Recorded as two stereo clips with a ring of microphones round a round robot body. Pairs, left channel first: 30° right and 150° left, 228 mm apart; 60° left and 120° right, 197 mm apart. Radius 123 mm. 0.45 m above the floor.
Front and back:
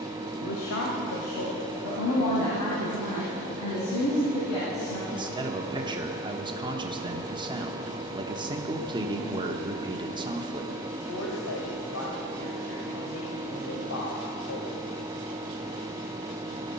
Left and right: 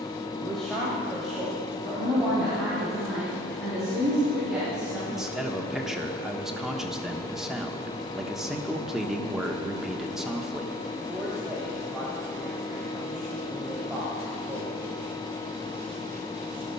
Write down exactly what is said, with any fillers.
with strong push-pull, but no longer hides time, and as soon as you forget, stone Instead of a picture, I was conscious then of the sound, like a single pleading word repeated softly. Word studies often capture emotion when they involve control.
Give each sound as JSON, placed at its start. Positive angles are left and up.
{"t": 0.4, "sound": "a woman speaking", "azimuth_deg": -25, "distance_m": 1.9}
{"t": 5.1, "sound": "a man speaking", "azimuth_deg": 155, "distance_m": 1.1}
{"t": 11.1, "sound": "a man speaking", "azimuth_deg": -35, "distance_m": 2.0}